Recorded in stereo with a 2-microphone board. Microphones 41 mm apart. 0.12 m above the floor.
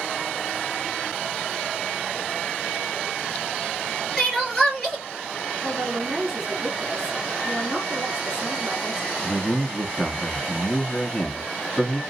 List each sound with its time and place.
4.2 s crying: 5° left (ahead or behind), 2.5 m
5.6 s a man speaking: 25° right (ahead or behind), 1.5 m
9.2 s a man speaking: 20° left (ahead or behind), 1.2 m